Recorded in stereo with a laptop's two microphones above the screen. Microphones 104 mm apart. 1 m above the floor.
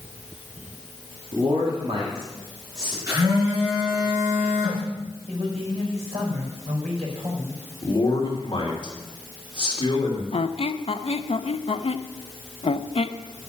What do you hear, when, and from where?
1.3 s a man speaking: 55° right (ahead or behind), 2 m
3.1 s a phone buzzing: 30° right (ahead or behind), 6.5 m
5.3 s a man speaking: 75° right (ahead or behind), 5 m
7.8 s a man speaking: 50° left (ahead or behind), 3 m
10.3 s a squeak: 70° left (ahead or behind), 0.6 m